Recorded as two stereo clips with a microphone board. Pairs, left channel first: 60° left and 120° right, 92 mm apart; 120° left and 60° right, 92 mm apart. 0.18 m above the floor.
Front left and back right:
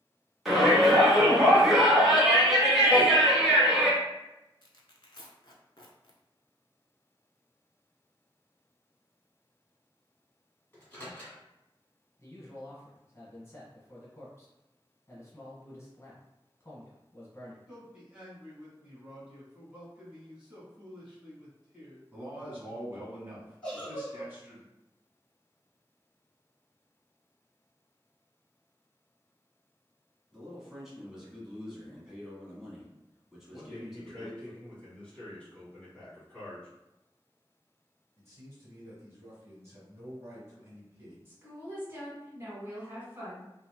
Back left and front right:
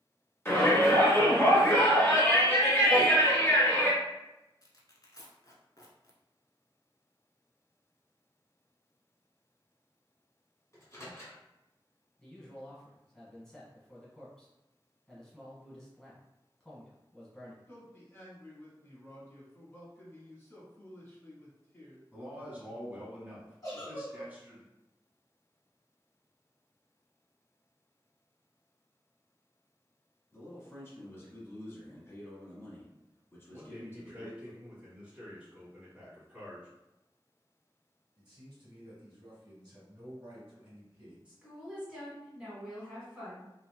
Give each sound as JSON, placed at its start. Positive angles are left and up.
{"t": 0.5, "sound": "a shout", "azimuth_deg": 155, "distance_m": 1.5}
{"t": 2.9, "sound": "a drawer", "azimuth_deg": 165, "distance_m": 0.9}
{"t": 4.6, "sound": "tearing paper", "azimuth_deg": 80, "distance_m": 0.6}
{"t": 10.7, "sound": "a microwave", "azimuth_deg": 105, "distance_m": 1.5}
{"t": 12.2, "sound": "a man speaking", "azimuth_deg": 40, "distance_m": 1.2}
{"t": 17.7, "sound": "a man speaking", "azimuth_deg": 160, "distance_m": 1.4}
{"t": 22.1, "sound": "a man speaking", "azimuth_deg": -105, "distance_m": 1.0}
{"t": 23.6, "sound": "a giggle", "azimuth_deg": 135, "distance_m": 1.6}
{"t": 30.3, "sound": "a man speaking", "azimuth_deg": 155, "distance_m": 1.3}
{"t": 33.5, "sound": "a man speaking", "azimuth_deg": 0, "distance_m": 1.7}
{"t": 38.2, "sound": "a man speaking", "azimuth_deg": -75, "distance_m": 1.7}
{"t": 41.2, "sound": "a woman speaking", "azimuth_deg": -125, "distance_m": 1.5}